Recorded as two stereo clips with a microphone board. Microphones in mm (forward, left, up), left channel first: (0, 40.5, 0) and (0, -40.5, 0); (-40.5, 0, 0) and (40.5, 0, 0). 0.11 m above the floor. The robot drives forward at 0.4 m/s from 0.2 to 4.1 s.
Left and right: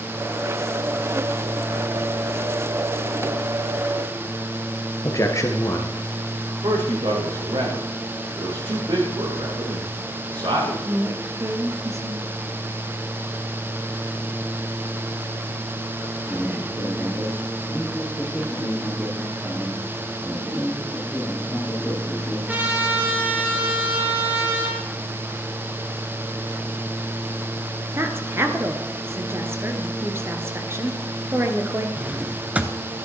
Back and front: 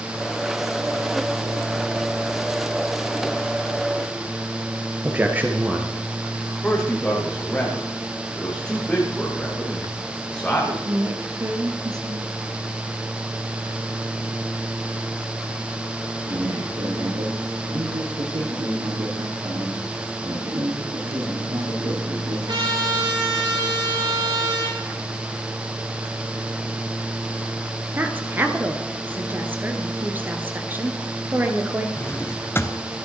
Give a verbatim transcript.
Objection one. First he thought it was a rabbit. It was too big for a rabbit, and the size was too big. That's capital, said Jasper in huge satisfaction, pouring the coin.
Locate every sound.
5.0 s a man speaking: 60° left, 2 m
6.6 s a man speaking: 100° right, 6.5 m
10.8 s a woman speaking: 50° right, 2.5 m
16.3 s a man speaking: 5° right, 7 m
22.5 s a trumpet: 20° right, 7 m
28.0 s a woman speaking: 55° right, 2 m
32.0 s a drawer: 150° right, 1.0 m